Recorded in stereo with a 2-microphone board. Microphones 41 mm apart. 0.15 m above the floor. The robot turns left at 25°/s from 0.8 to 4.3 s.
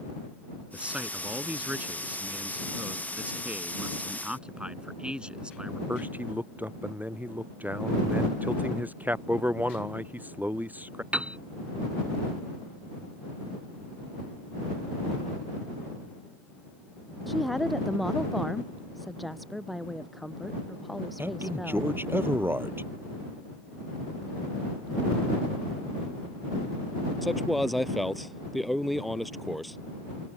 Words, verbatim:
The sight of all these riches made him suppose that this cave must have been occupied for ages by... First he looked up, and then he looked down, and then, tilting his cap over one eye, he slowly scratched... She had it at the model farm, said Jasper by way of comfort, for Polly's face fell. And George Everard. Such was, I felt, the only honest course.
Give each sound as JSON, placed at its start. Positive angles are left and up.
{"t": 0.7, "sound": "a man speaking", "azimuth_deg": -50}
{"t": 5.9, "sound": "a man speaking", "side_deg": -45}
{"t": 11.1, "sound": "a piano", "side_deg": -35}
{"t": 17.3, "sound": "a woman speaking", "side_deg": 0}
{"t": 21.2, "sound": "a man speaking", "side_deg": -65}
{"t": 27.2, "sound": "a man speaking", "side_deg": 0}